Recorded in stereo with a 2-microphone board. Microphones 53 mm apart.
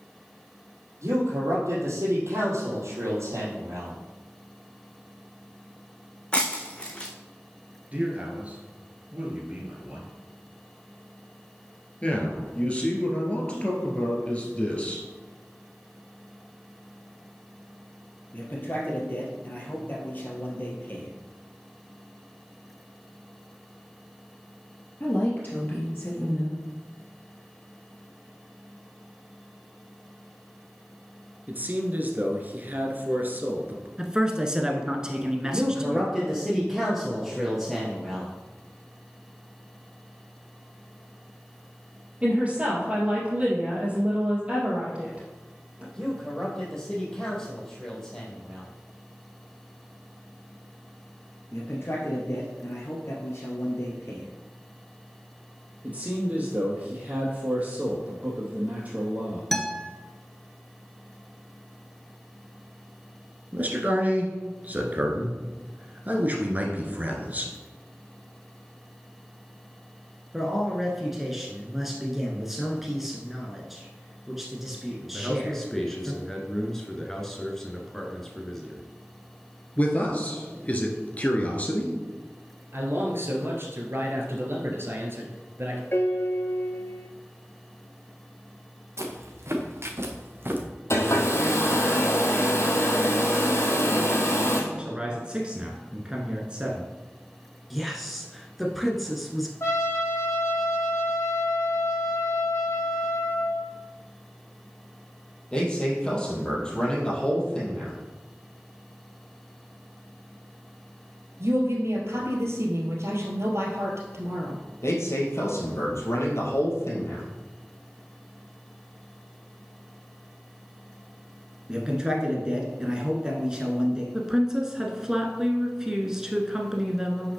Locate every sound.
1.0 s a man speaking: 65° right (ahead or behind), 3.5 m
6.3 s breaking glass: 20° left (ahead or behind), 1.3 m
7.9 s a man speaking: 25° right (ahead or behind), 2.5 m
12.0 s a man speaking: 25° left (ahead or behind), 2 m
18.3 s a man speaking: 35° left (ahead or behind), 2.5 m
25.0 s a woman speaking: 35° left (ahead or behind), 2.5 m
31.5 s a man speaking: 35° right (ahead or behind), 1.3 m
34.0 s a man speaking: 15° right (ahead or behind), 1.0 m
35.5 s a man speaking: 5° left (ahead or behind), 2 m
42.2 s a woman speaking: 25° right (ahead or behind), 2 m
45.9 s a man speaking: 10° left (ahead or behind), 3.5 m
51.5 s a man speaking: 50° left (ahead or behind), 1.8 m
55.8 s a man speaking: 30° right (ahead or behind), 2 m
59.5 s a guitar: 5° left (ahead or behind), 1.1 m
63.5 s a man speaking: 30° right (ahead or behind), 1.6 m
70.3 s a man speaking: 5° right (ahead or behind), 1.3 m
75.1 s a man speaking: 5° left (ahead or behind), 1.6 m
79.8 s a man speaking: 30° left (ahead or behind), 1.6 m
82.7 s a man speaking: 50° right (ahead or behind), 2 m
85.9 s a piano: 45° left (ahead or behind), 1.0 m
89.0 s footsteps: 60° right (ahead or behind), 2.5 m; by 90.7 s 40° right (ahead or behind), 1.7 m
90.9 s a hair dryer: 60° left (ahead or behind), 1.5 m
94.7 s a man speaking: 20° right (ahead or behind), 1.3 m
97.7 s a woman speaking: centre (ahead or behind), 1.6 m
99.6 s a trumpet: 55° left (ahead or behind), 4 m
105.5 s a man speaking: 15° left (ahead or behind), 2.5 m
111.4 s a woman speaking: 55° right (ahead or behind), 2 m
114.8 s a man speaking: 60° left (ahead or behind), 2.5 m
121.7 s a man speaking: 15° right (ahead or behind), 1.6 m
124.1 s a woman speaking: 10° right (ahead or behind), 1.1 m